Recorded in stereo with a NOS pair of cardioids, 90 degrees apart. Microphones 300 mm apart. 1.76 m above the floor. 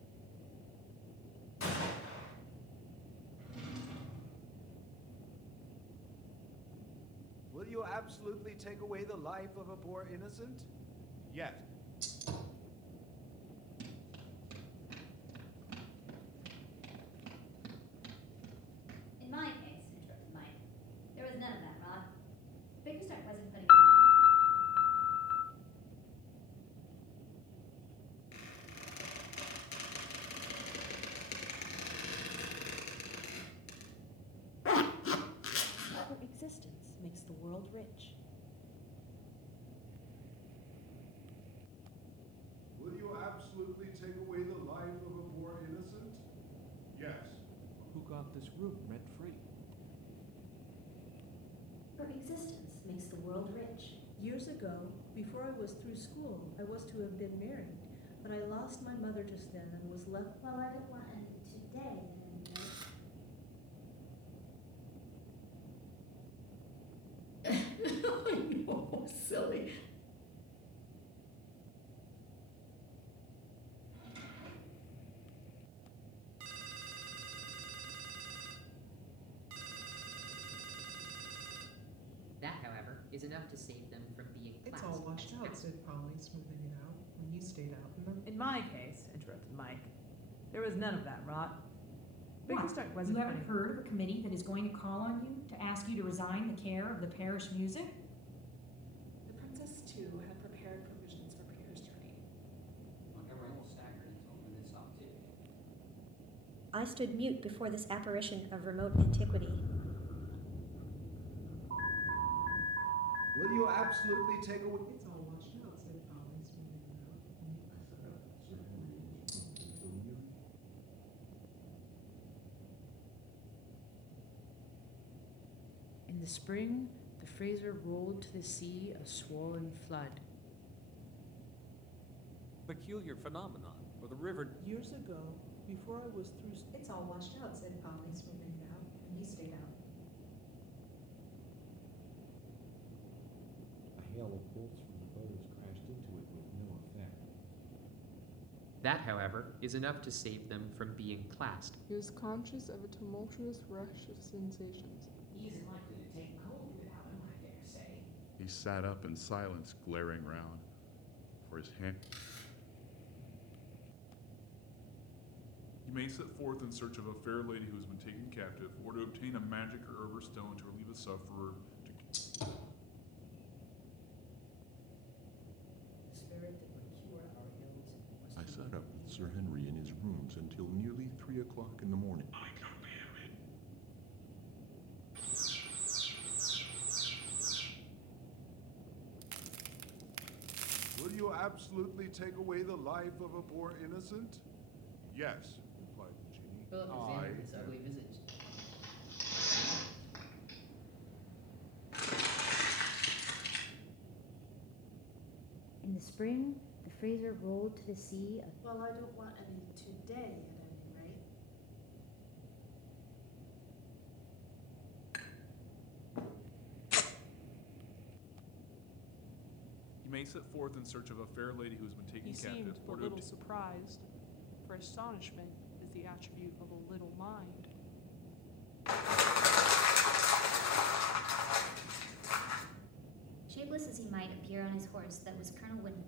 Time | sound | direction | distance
1.6 | a gunshot | 45° left | 6 m
3.4 | a drawer | straight ahead | 6.5 m
7.5 | a man speaking | straight ahead | 1.1 m
12.0 | a gunshot | 55° right | 2.5 m
13.8 | running footsteps | 40° right | 6 m
19.2 | a woman speaking | 30° left | 6 m
23.7 | a piano | 55° left | 0.8 m
28.3 | a squeak | 65° left | 3.5 m
34.6 | a zipper | 45° left | 1.3 m
36.1 | a woman speaking | 20° left | 1.1 m
42.8 | a man speaking | 45° right | 2.5 m
47.9 | a woman speaking | 65° right | 0.7 m
52.0 | a woman speaking | 50° left | 4 m
54.2 | a woman speaking | 35° left | 2 m
60.4 | a woman speaking | 55° left | 2.5 m
62.5 | a camera shutter | 15° right | 2 m
67.4 | a giggle | 35° left | 2.5 m
73.9 | a drawer | 15° right | 5 m
76.4 | a ringtone | 70° right | 2.5 m
82.4 | a man speaking | 35° right | 1.6 m
84.7 | a woman speaking | 70° right | 1.8 m
88.3 | a woman speaking | 10° left | 1.3 m
92.5 | a woman speaking | 20° left | 2.5 m
99.3 | a woman speaking | 35° right | 4 m
103.1 | a man speaking | 30° left | 6.5 m
106.7 | a woman speaking | 20° right | 1.4 m
108.8 | an explosion | 15° left | 0.7 m
111.7 | an alarm | 30° right | 5.5 m
113.3 | a man speaking | 35° right | 1.7 m
114.9 | a woman speaking | 50° right | 5 m
117.7 | a man speaking | 40° right | 2.5 m
119.3 | a clink | 25° right | 7 m
126.1 | a woman speaking | 35° left | 0.8 m
132.7 | a man speaking | straight ahead | 0.8 m
134.6 | a woman speaking | 20° right | 1.5 m
136.7 | a woman speaking | 10° left | 5.5 m
144.0 | a man speaking | 20° right | 1.0 m
148.8 | a man speaking | 50° right | 1.1 m
151.9 | a woman speaking | 15° left | 0.7 m
155.3 | a man speaking | 20° left | 3.5 m
158.4 | a man speaking | 55° left | 0.6 m
162.0 | a camera shutter | 50° left | 5 m
165.9 | a man speaking | 60° left | 1.0 m
172.1 | a gunshot | 65° left | 1.7 m
176.1 | a man speaking | 35° left | 3.5 m
178.4 | a man speaking | 50° right | 0.7 m
182.3 | whispering | 45° right | 1.9 m
185.2 | an alarm | 40° right | 3 m
189.2 | a crack | 70° right | 1.0 m
191.0 | a man speaking | 60° right | 0.7 m
196.7 | a man speaking | 25° right | 3.5 m
198.3 | tearing paper | 10° left | 3.5 m
200.0 | crumpling | 35° left | 3 m
205.8 | a woman speaking | 30° left | 0.6 m
208.6 | a woman speaking | 60° left | 2.5 m
215.1 | tapping | 70° left | 1.5 m
216.9 | tearing paper | 60° left | 0.7 m
220.0 | a man speaking | 70° left | 0.6 m
222.2 | a woman speaking | 65° left | 0.7 m
228.9 | crushing | 65° left | 1.2 m
233.5 | a woman speaking | 45° right | 2.5 m